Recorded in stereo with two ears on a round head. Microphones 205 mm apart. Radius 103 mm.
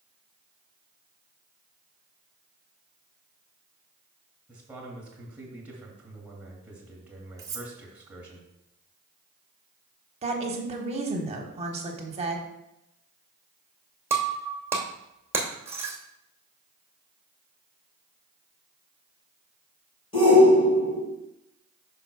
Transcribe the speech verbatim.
This bottom was completely different from the one I visited during my first excursion. That isn't the reason, though, von Schlichten said.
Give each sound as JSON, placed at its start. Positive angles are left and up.
{"t": 4.5, "sound": "a man speaking", "side_deg": -5, "distance_m": 2.0}
{"t": 7.4, "sound": "cutlery clinking", "side_deg": -15, "distance_m": 0.9}
{"t": 10.2, "sound": "a woman speaking", "side_deg": -30, "distance_m": 1.1}
{"t": 14.1, "sound": "breaking glass", "side_deg": -10, "distance_m": 1.6}
{"t": 20.1, "sound": "a shout", "side_deg": 25, "distance_m": 2.5}